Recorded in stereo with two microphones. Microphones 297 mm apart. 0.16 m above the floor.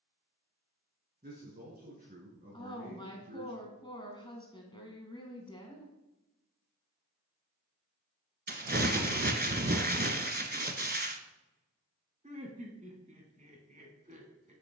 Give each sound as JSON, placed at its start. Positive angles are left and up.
{"t": 1.2, "sound": "a man speaking", "side_deg": -30, "distance_m": 2.0}
{"t": 2.5, "sound": "a woman speaking", "side_deg": 15, "distance_m": 1.3}
{"t": 8.5, "sound": "crumpling", "side_deg": -35, "distance_m": 0.7}
{"t": 12.2, "sound": "laughter", "side_deg": -25, "distance_m": 1.3}